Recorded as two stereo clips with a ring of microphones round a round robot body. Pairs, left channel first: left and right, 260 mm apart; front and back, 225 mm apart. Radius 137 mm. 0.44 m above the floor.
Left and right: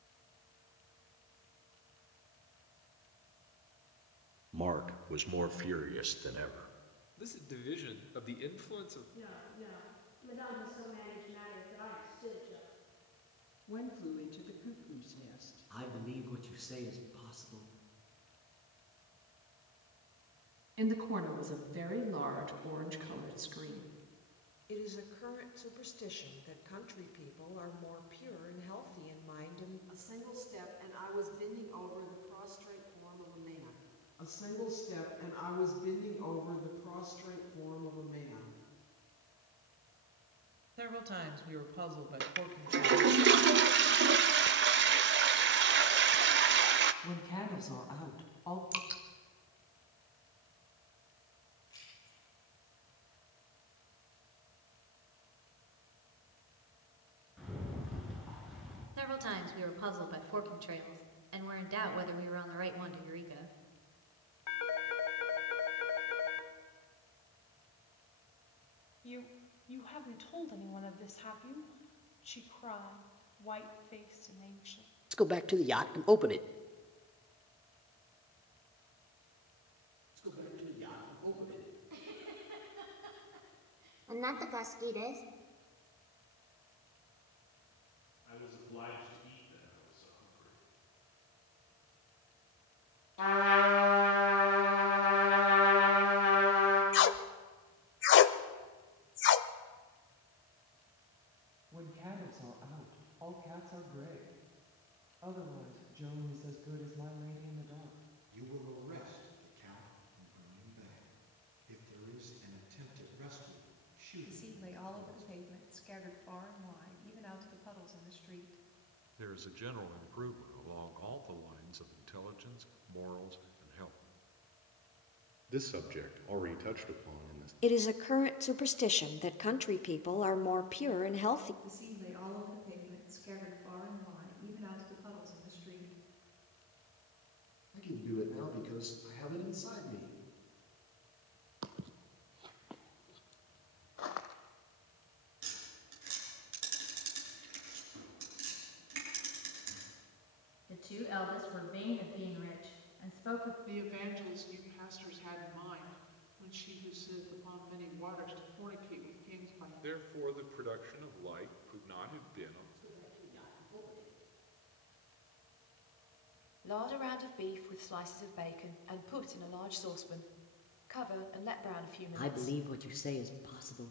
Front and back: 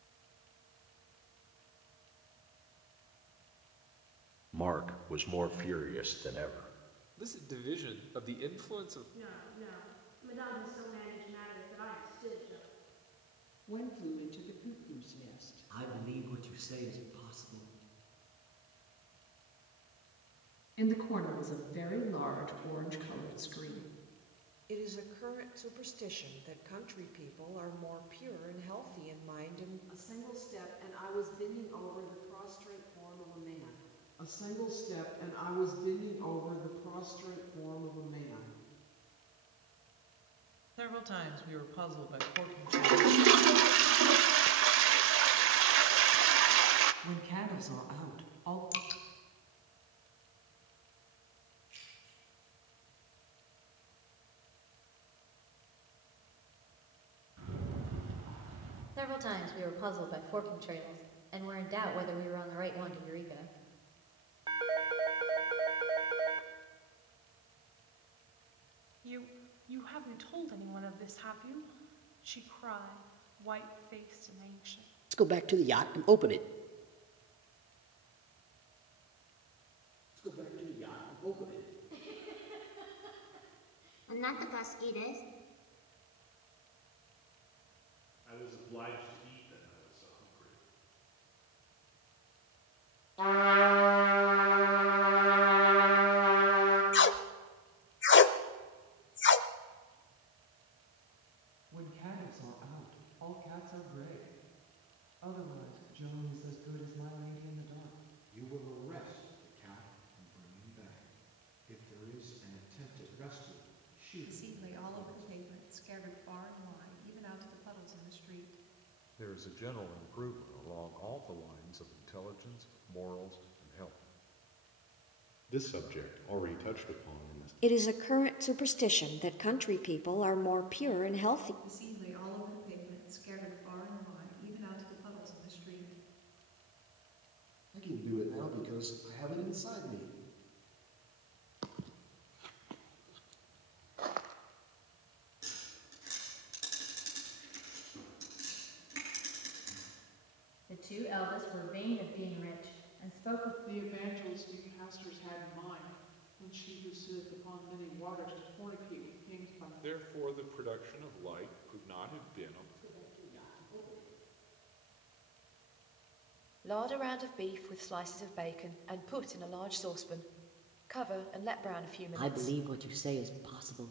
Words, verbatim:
Mark was more furious than ever. This division of the influence of In the corner was a very large orange colored screen. It is a current superstition that country people are more pure and healthy in mind and A single step, and I was bending over the prostrate form of a man. A single step, and I was bending over the prostrate form of a man. Several times we were puzzled by poor control. When candles are out, all Several times we were puzzled by forking trails, and were in doubt whether we were on the right one to Eureka. You, you haven't told anyone of this, have you? She cried, white-faced and anxious. Let's go back to the yacht and open it. Let's go back to the yacht and open it. I'm not the Pasquitas. I was obliged to eat them. I was so hungry. When candles are out, all cats are gray. Otherwise, Joan is as good as my lady in the dark. You will arrest the Count and bring me back. If there is an attempted rescue, shoot him. The seed lay all over the pavement, scattered far and wide, even out to the puddles in the street. There is a general improvement along all the lines of intelligence, morals, and health. This subject already touched upon in this. It is a current superstition that country people are more pure and healthy. The seed lay all over the pavement, scattered far and wide, even out to the puddles in the street. I can do it now because I have it inside me. The two eldest were vain of being rich, and spoke of the evangelist you pastors had in mind, when she who sitteth upon many waters to fornicate with kings by. Therefore the production of light could not have been of. Lard a round of beef with slices of bacon and put in a large saucepan. Cover and let brown a few minutes. I believe what you say is possible.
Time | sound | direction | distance
4.5 | a man speaking | 105° right | 0.8 m
7.2 | a man speaking | 115° left | 1.6 m
9.1 | a woman speaking | 150° left | 5 m
13.7 | a woman speaking | 65° left | 6 m
15.7 | a man speaking | straight behind | 6 m
20.8 | a woman speaking | 50° right | 3.5 m
24.7 | a woman speaking | 135° left | 1.9 m
29.9 | a woman speaking | 85° right | 5 m
34.2 | a woman speaking | 70° left | 4.5 m
40.8 | a woman speaking | 140° right | 2 m
42.2 | a toilet flushing | 140° right | 0.6 m
47.0 | a woman speaking | 165° left | 4 m
48.7 | dripping | 5° right | 1.5 m
51.7 | keys jangling | 165° left | 10 m
57.4 | a rattle | straight behind | 5 m
59.0 | a woman speaking | 105° right | 2.5 m
64.5 | a phone ringing | 110° left | 1.5 m
69.0 | a woman speaking | 155° left | 2 m
75.1 | a man speaking | 175° right | 0.8 m
80.2 | a man speaking | 95° right | 9.5 m
81.9 | a giggle | 105° right | 6 m
84.1 | a woman speaking | 15° right | 1.4 m
88.2 | a man speaking | 85° left | 8.5 m
93.2 | a trumpet | 70° left | 8 m
96.9 | tape being pulled | 40° left | 0.6 m
101.7 | a woman speaking | 170° right | 3 m
108.3 | a man speaking | 95° right | 7 m
114.2 | a woman speaking | 175° left | 3.5 m
119.2 | a man speaking | 75° right | 1.5 m
125.5 | a man speaking | 45° right | 1.9 m
127.6 | a woman speaking | 40° left | 1.0 m
131.6 | a woman speaking | 170° right | 7 m
137.7 | a man speaking | 115° left | 5 m
141.6 | footsteps | 130° right | 1.0 m
145.4 | tapping | 100° right | 5 m
150.7 | a woman speaking | 50° left | 3 m
153.7 | a woman speaking | 75° right | 5.5 m
159.8 | a man speaking | 125° right | 1.7 m
162.7 | a man speaking | 125° right | 8 m
166.6 | a woman speaking | 90° left | 2 m
172.2 | a man speaking | 125° left | 1.6 m